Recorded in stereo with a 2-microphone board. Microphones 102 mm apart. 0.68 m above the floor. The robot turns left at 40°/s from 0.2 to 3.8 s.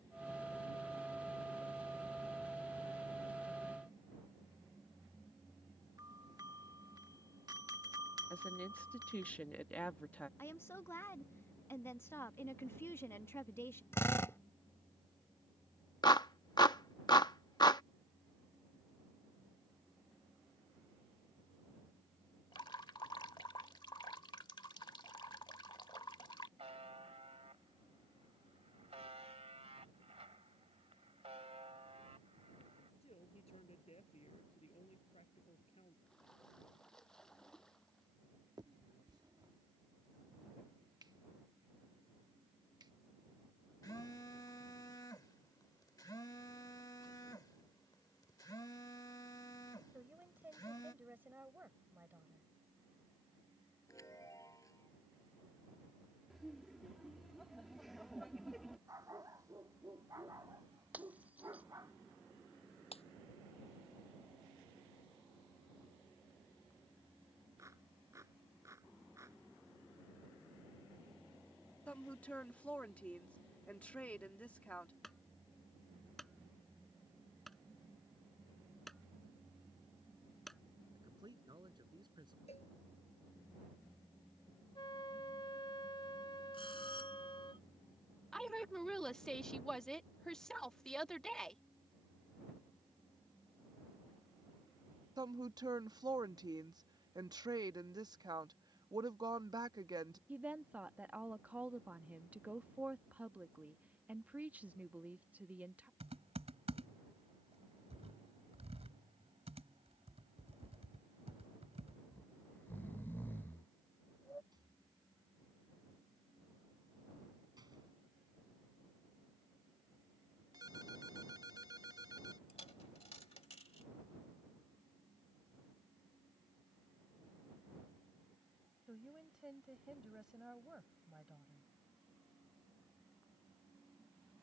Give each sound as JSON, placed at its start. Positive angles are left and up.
{"t": 6.0, "sound": "a doorbell", "side_deg": -40}
{"t": 8.3, "sound": "a woman speaking", "side_deg": 15}
{"t": 10.4, "sound": "a woman speaking", "side_deg": 20}
{"t": 13.9, "sound": "a drill", "side_deg": 25}
{"t": 16.0, "sound": "a clap", "side_deg": 40}
{"t": 22.5, "sound": "dripping", "side_deg": 45}
{"t": 26.6, "sound": "a buzzer", "side_deg": -80}
{"t": 33.0, "sound": "a man speaking", "side_deg": 85}
{"t": 36.1, "sound": "a splash", "side_deg": 5}
{"t": 38.6, "sound": "a finger snap", "side_deg": -45}
{"t": 43.8, "sound": "a phone buzzing", "side_deg": 40}
{"t": 49.9, "sound": "a woman speaking", "side_deg": -15}
{"t": 53.9, "sound": "a chime", "side_deg": 30}
{"t": 56.3, "sound": "laughter", "side_deg": 0}
{"t": 58.9, "sound": "a dog barking", "side_deg": -35}
{"t": 60.9, "sound": "breaking glass", "side_deg": -15}
{"t": 62.9, "sound": "breaking glass", "side_deg": 75}
{"t": 67.6, "sound": "a clap", "side_deg": -30}
{"t": 71.9, "sound": "a woman speaking", "side_deg": 15}
{"t": 75.0, "sound": "a clunk", "side_deg": 5}
{"t": 80.9, "sound": "a man speaking", "side_deg": -45}
{"t": 82.5, "sound": "a cowbell", "side_deg": 85}
{"t": 84.8, "sound": "a flute", "side_deg": 55}
{"t": 86.5, "sound": "a bell", "side_deg": 60}
{"t": 88.3, "sound": "a woman speaking", "side_deg": 5}
{"t": 95.2, "sound": "a woman speaking", "side_deg": -40}
{"t": 100.3, "sound": "a woman speaking", "side_deg": -15}
{"t": 106.0, "sound": "typing on a keyboard", "side_deg": -80}
{"t": 112.1, "sound": "snoring", "side_deg": 15}
{"t": 114.5, "sound": "a rattle", "side_deg": -45}
{"t": 120.5, "sound": "a ringtone", "side_deg": -40}
{"t": 122.5, "sound": "a dropped coin", "side_deg": 75}
{"t": 128.9, "sound": "a woman speaking", "side_deg": -5}